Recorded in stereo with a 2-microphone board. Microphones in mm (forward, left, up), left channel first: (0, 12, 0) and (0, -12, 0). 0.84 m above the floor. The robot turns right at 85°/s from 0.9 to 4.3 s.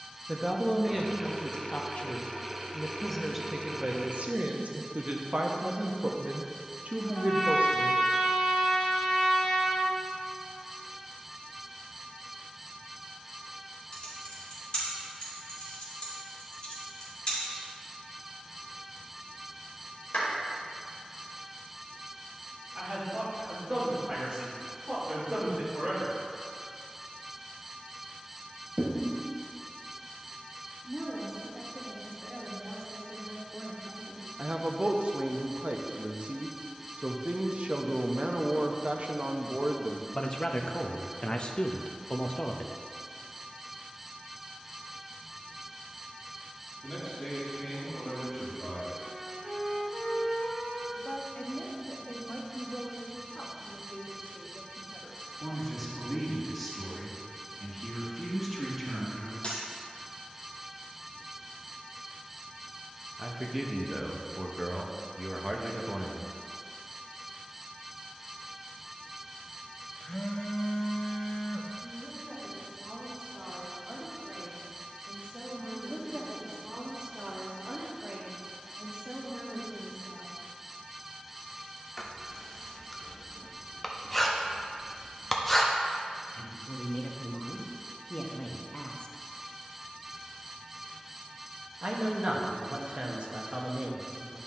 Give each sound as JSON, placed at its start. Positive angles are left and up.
{"t": 0.3, "sound": "a woman speaking", "azimuth_deg": -20, "distance_m": 0.8}
{"t": 7.1, "sound": "a trumpet", "side_deg": 20, "distance_m": 1.7}
{"t": 13.9, "sound": "typing on a keyboard", "side_deg": 40, "distance_m": 2.5}
{"t": 20.1, "sound": "a clap", "side_deg": 70, "distance_m": 2.0}
{"t": 22.8, "sound": "a man speaking", "side_deg": -35, "distance_m": 2.5}
{"t": 28.8, "sound": "a thud", "side_deg": -60, "distance_m": 1.0}
{"t": 30.8, "sound": "a woman speaking", "side_deg": -20, "distance_m": 1.4}
{"t": 34.4, "sound": "a man speaking", "side_deg": -50, "distance_m": 0.6}
{"t": 40.1, "sound": "a man speaking", "side_deg": 40, "distance_m": 0.5}
{"t": 46.8, "sound": "a man speaking", "side_deg": 30, "distance_m": 2.5}
{"t": 49.0, "sound": "a flute", "side_deg": 5, "distance_m": 0.9}
{"t": 51.0, "sound": "a woman speaking", "side_deg": 65, "distance_m": 1.0}
{"t": 55.4, "sound": "a man speaking", "side_deg": -5, "distance_m": 1.9}
{"t": 59.4, "sound": "a dropped coin", "side_deg": 45, "distance_m": 1.6}
{"t": 63.2, "sound": "a man speaking", "side_deg": -5, "distance_m": 0.8}
{"t": 70.0, "sound": "a phone buzzing", "side_deg": 40, "distance_m": 0.5}
{"t": 71.8, "sound": "a woman speaking", "side_deg": -35, "distance_m": 2.5}
{"t": 75.7, "sound": "a woman speaking", "side_deg": -40, "distance_m": 1.4}
{"t": 82.0, "sound": "writing", "side_deg": 10, "distance_m": 0.7}
{"t": 86.3, "sound": "a woman speaking", "side_deg": 40, "distance_m": 0.8}
{"t": 91.8, "sound": "a man speaking", "side_deg": -50, "distance_m": 1.0}